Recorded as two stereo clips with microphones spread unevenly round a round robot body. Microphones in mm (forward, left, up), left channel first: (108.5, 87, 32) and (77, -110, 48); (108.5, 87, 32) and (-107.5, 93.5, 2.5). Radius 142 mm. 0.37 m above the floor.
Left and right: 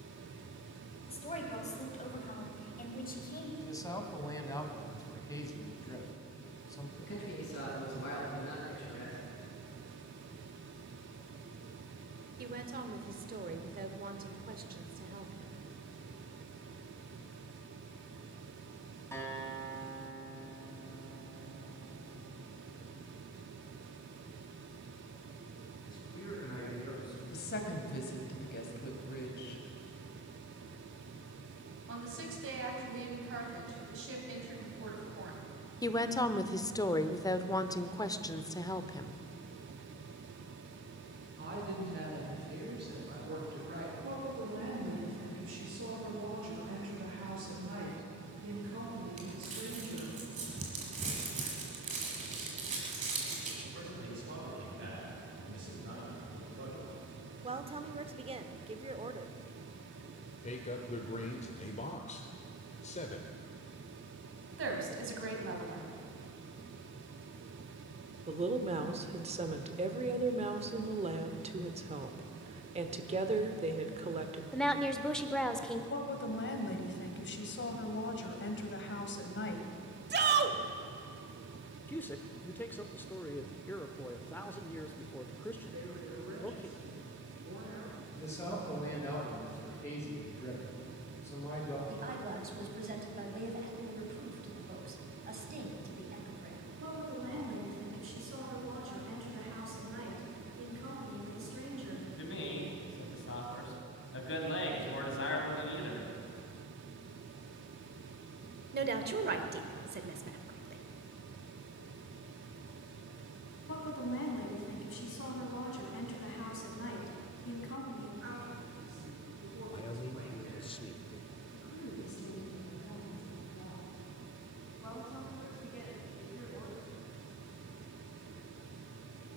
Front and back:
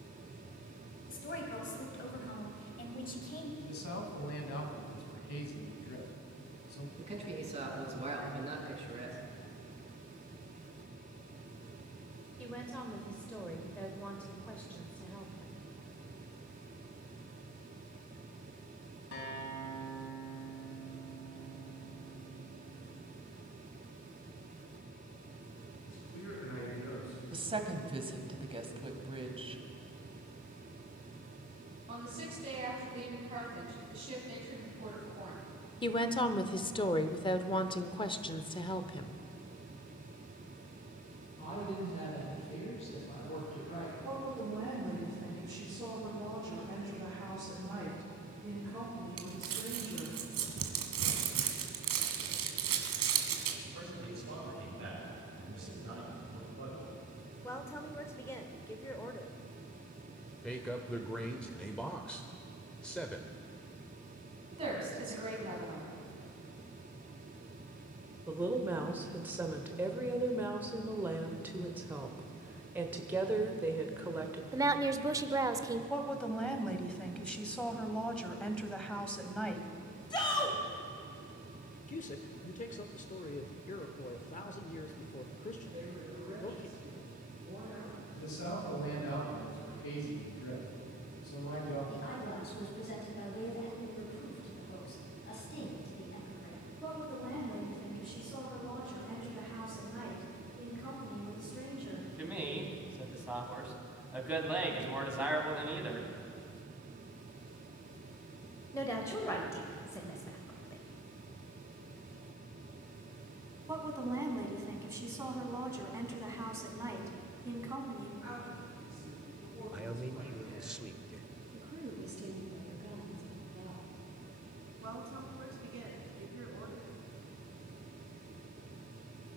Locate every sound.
1.1 s a woman speaking: 25° left, 3 m; by 3.5 s 55° left, 2.5 m
3.6 s a man speaking: 10° left, 2.5 m
7.0 s a man speaking: 120° left, 4.5 m
12.4 s a woman speaking: 95° right, 1.3 m
19.1 s a guitar: 5° left, 3 m
25.9 s a man speaking: 15° left, 5.5 m
27.3 s a woman speaking: 115° left, 2 m
31.9 s a woman speaking: 120° right, 3 m
35.8 s a woman speaking: 55° left, 0.8 m
41.4 s a woman speaking: 65° right, 6 m
44.0 s a woman speaking: 105° right, 6 m
49.2 s crumpling: 165° right, 1.5 m
53.6 s a man speaking: 145° right, 7 m
57.4 s a woman speaking: 80° right, 1.0 m
60.4 s a man speaking: 90° left, 1.0 m
64.6 s a woman speaking: 115° right, 3 m
68.3 s a woman speaking: 125° right, 1.1 m
74.5 s a woman speaking: 150° left, 0.8 m
75.9 s a woman speaking: 85° left, 2.0 m
80.1 s a shout: 80° right, 1.7 m
81.9 s a man speaking: 20° left, 0.9 m
85.7 s a woman speaking: 105° right, 5.5 m
88.1 s a man speaking: 5° left, 8 m
91.9 s a woman speaking: 60° right, 3.5 m
96.8 s a woman speaking: 90° right, 6.5 m
102.2 s a man speaking: 95° left, 3 m
108.7 s a woman speaking: 85° right, 1.5 m
113.7 s a woman speaking: 105° left, 3.5 m
118.2 s a woman speaking: 100° right, 6.5 m
119.7 s a man speaking: 105° left, 1.1 m
121.5 s a woman speaking: 120° left, 5 m
124.8 s a woman speaking: 165° left, 3.5 m